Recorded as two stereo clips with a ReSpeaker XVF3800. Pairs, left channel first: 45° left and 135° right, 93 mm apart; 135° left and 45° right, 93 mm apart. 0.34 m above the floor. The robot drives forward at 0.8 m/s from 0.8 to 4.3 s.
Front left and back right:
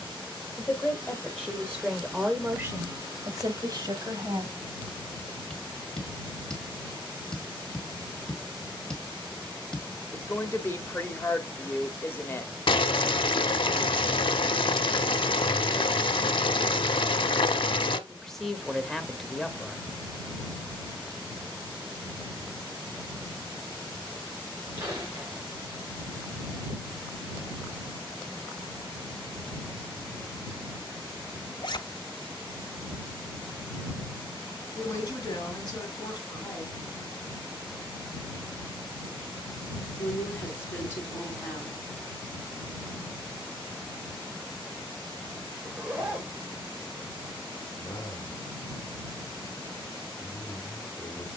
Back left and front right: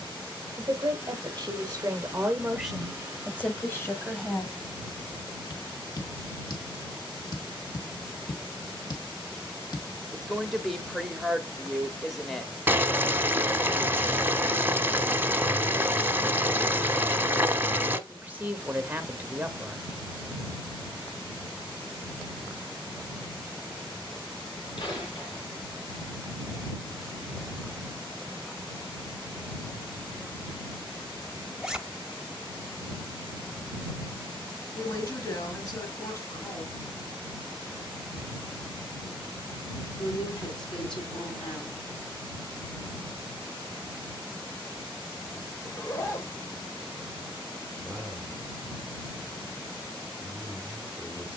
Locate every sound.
0.6 s a woman speaking: 15° right, 1.6 m; by 4.5 s 170° right, 1.8 m
5.5 s tapping: 125° left, 1.8 m
10.1 s a woman speaking: 45° left, 0.9 m
12.7 s boiling: 25° left, 0.7 m
18.1 s a man speaking: 35° right, 0.8 m
24.8 s a gunshot: 160° left, 3.5 m
31.6 s a zipper: 35° left, 0.7 m
34.8 s a woman speaking: 90° left, 3.5 m
40.0 s a woman speaking: 105° left, 3.5 m
45.6 s a zipper: 155° left, 1.2 m
47.8 s a man speaking: 70° left, 1.3 m